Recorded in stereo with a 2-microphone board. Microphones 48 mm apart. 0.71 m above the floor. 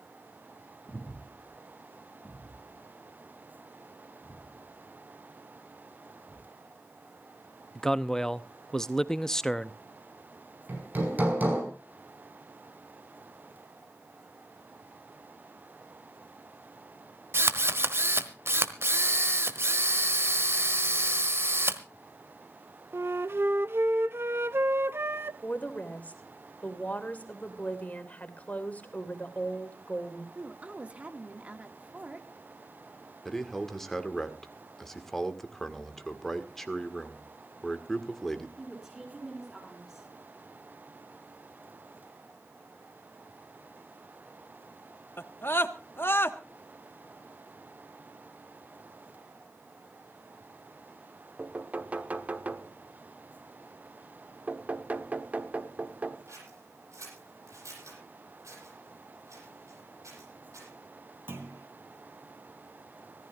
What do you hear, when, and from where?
0.9 s breathing: 30° left (ahead or behind), 4 m
7.8 s a man speaking: 15° left (ahead or behind), 0.6 m
10.7 s hammering: 40° right (ahead or behind), 5.5 m
17.3 s a drill: 60° right (ahead or behind), 1.2 m
22.9 s a flute: 55° right (ahead or behind), 0.5 m
25.4 s a woman speaking: 30° left (ahead or behind), 2.5 m
30.4 s a woman speaking: 25° right (ahead or behind), 1.7 m
33.2 s a man speaking: 5° left (ahead or behind), 1.7 m
38.6 s a woman speaking: 15° right (ahead or behind), 9 m
45.2 s a scream: 50° left (ahead or behind), 1.3 m
51.4 s knocking: 30° right (ahead or behind), 1.1 m
56.3 s scissors: 85° right, 9.5 m
61.3 s a clunk: 50° right (ahead or behind), 3 m